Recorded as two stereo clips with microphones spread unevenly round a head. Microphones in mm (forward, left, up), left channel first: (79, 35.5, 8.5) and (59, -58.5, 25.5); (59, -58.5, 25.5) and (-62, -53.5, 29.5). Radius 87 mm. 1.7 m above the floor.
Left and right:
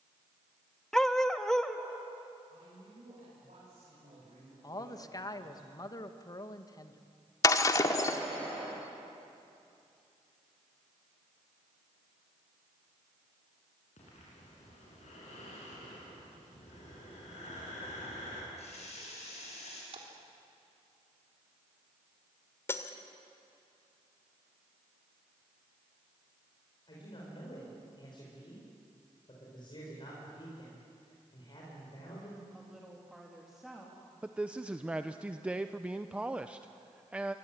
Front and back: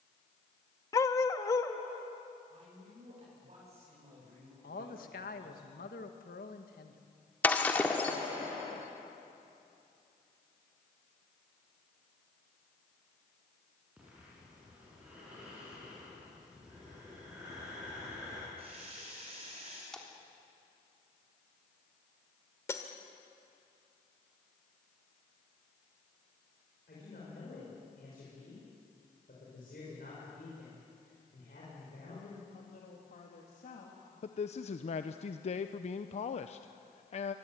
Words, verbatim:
I knew at once in my dream All in the sky was mother of pearl and tender. I do not know it, answered he, but the vizier did not believe him, and had him bound a little farther south. But this is his majesty's day for being polished, and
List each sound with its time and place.
0.9 s a dog barking: 20° right, 1.1 m
2.5 s a man speaking: 150° right, 8 m
4.6 s a man speaking: 25° left, 1.8 m
7.4 s breaking glass: 70° left, 1.3 m
14.0 s breathing: 95° left, 8.5 m
18.5 s a running tap: 120° left, 4.5 m
19.9 s a splash: 90° right, 3.5 m
22.7 s breaking glass: 40° left, 1.4 m
26.9 s a man speaking: 40° left, 7 m
32.5 s a woman speaking: 15° right, 3.5 m
34.2 s a man speaking: 30° right, 0.8 m